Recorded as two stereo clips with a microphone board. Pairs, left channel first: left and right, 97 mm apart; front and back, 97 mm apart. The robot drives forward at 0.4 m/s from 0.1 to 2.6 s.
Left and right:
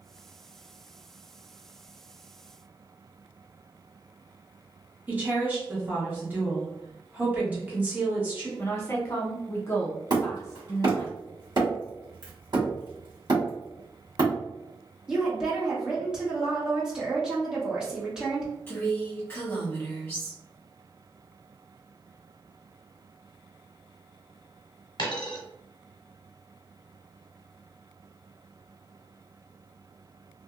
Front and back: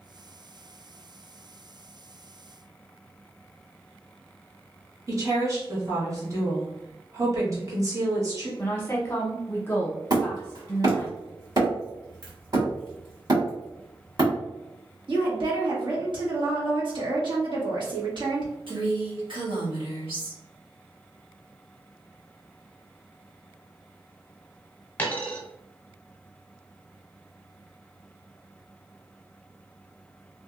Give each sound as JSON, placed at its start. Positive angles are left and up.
{"t": 5.1, "sound": "a woman speaking", "azimuth_deg": -150, "distance_m": 1.1}
{"t": 8.6, "sound": "a woman speaking", "azimuth_deg": 50, "distance_m": 0.9}
{"t": 10.1, "sound": "hammering", "azimuth_deg": -135, "distance_m": 1.4}
{"t": 15.1, "sound": "a woman speaking", "azimuth_deg": -170, "distance_m": 1.3}
{"t": 18.7, "sound": "a woman speaking", "azimuth_deg": 160, "distance_m": 1.4}
{"t": 25.0, "sound": "a dropped coin", "azimuth_deg": 70, "distance_m": 0.9}